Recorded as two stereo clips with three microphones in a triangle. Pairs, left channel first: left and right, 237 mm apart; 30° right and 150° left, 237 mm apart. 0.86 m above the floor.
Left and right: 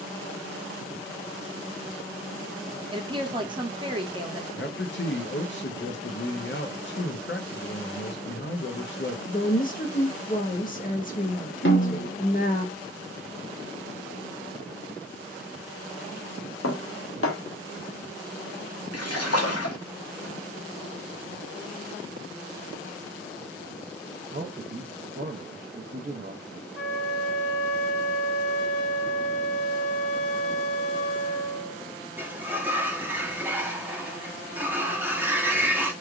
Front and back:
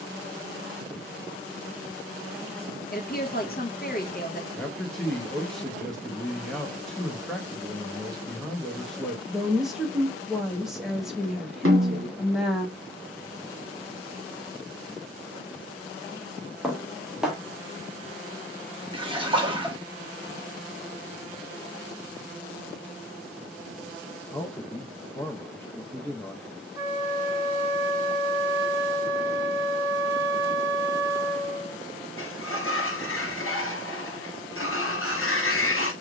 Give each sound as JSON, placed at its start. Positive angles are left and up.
{"t": 2.9, "sound": "a woman speaking", "azimuth_deg": -30, "distance_m": 0.8}
{"t": 4.5, "sound": "a man speaking", "azimuth_deg": 55, "distance_m": 0.7}
{"t": 9.3, "sound": "a woman speaking", "azimuth_deg": 60, "distance_m": 0.8}
{"t": 11.7, "sound": "a snare drum", "azimuth_deg": 125, "distance_m": 1.1}
{"t": 16.6, "sound": "dishes clattering", "azimuth_deg": 65, "distance_m": 0.8}
{"t": 18.9, "sound": "a splash", "azimuth_deg": 85, "distance_m": 0.8}
{"t": 24.3, "sound": "a man speaking", "azimuth_deg": -110, "distance_m": 0.6}
{"t": 26.8, "sound": "a flute", "azimuth_deg": 75, "distance_m": 1.7}
{"t": 32.2, "sound": "a sliding door", "azimuth_deg": -10, "distance_m": 0.8}